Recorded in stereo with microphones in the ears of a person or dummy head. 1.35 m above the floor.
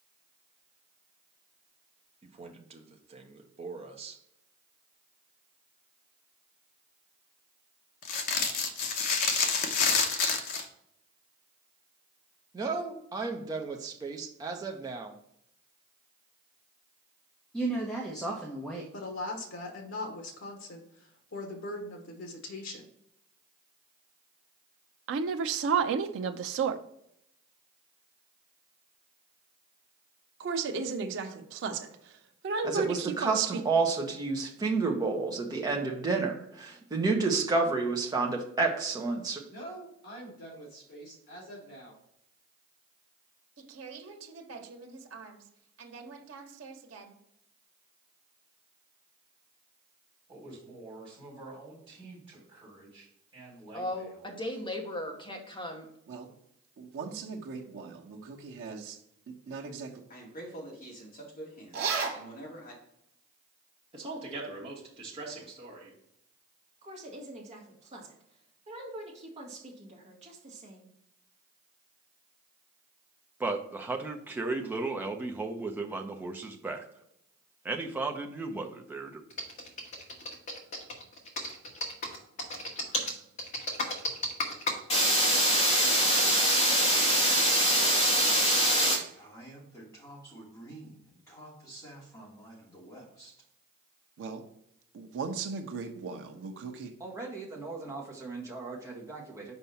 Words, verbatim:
He pointed to the thing that bore us. No, I'm done with space as of now. You know, that is often the way. But Alaska and not Wisconsin bore the burden of the visitation. I never saw anything of the sort. Of course, it isn't exactly pleasant, but I'm As going it was to keep the custom on also to use finger bowls at the end of dinner. The new discovery was found of excellent. No, I'm done with space as of now. He carried her to the bedroom in his arms, and then went downstairs again. What was more, some of our own team took courage and leg Oh, bail. A day laborer can't come. Well, once in a great while, Mukoki has not exactly... I am grateful that he's in such good hands, and whenever I... It's altogether a most distressing story. Of course, it isn't exactly pleasant, but I'm going to keep on speaking to her just the same. But the hunter carried little Albie home with him on the horse's back, and he found a new mother there to... High up, their tops were green and caught the saffron light of the west. Well, once in a great while, Mukoki... Already, the northern officer in charge had evacuated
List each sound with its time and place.
2.2 s a man speaking: 35° right (ahead or behind), 0.9 m
8.0 s a crack: 55° left (ahead or behind), 0.9 m
12.5 s a woman speaking: 20° right (ahead or behind), 0.7 m
17.5 s a woman speaking: centre (ahead or behind), 0.9 m
18.9 s a woman speaking: 75° left (ahead or behind), 1.1 m
25.1 s a woman speaking: 80° right, 0.6 m
30.4 s a woman speaking: 70° right (ahead or behind), 1.1 m
32.6 s a woman speaking: 25° right (ahead or behind), 1.1 m
39.5 s a woman speaking: 55° left (ahead or behind), 3 m
43.6 s a woman speaking: 80° right, 1.4 m
50.3 s a man speaking: 30° right (ahead or behind), 4 m
53.7 s a woman speaking: 20° left (ahead or behind), 1.1 m
56.1 s a man speaking: 80° right, 1.1 m
60.1 s a man speaking: 40° left (ahead or behind), 2.5 m
61.7 s a zipper: 60° right (ahead or behind), 2 m
63.9 s a man speaking: 35° right (ahead or behind), 2.5 m
66.8 s a woman speaking: 40° right (ahead or behind), 1.9 m
73.4 s a man speaking: 10° right (ahead or behind), 0.7 m
79.3 s typing on a keyboard: 45° left (ahead or behind), 1.1 m
84.9 s a hiss: 30° left (ahead or behind), 1.8 m
89.1 s a man speaking: 15° left (ahead or behind), 3 m
94.2 s a man speaking: 75° right (ahead or behind), 1.0 m
97.0 s a man speaking: 20° right (ahead or behind), 1.6 m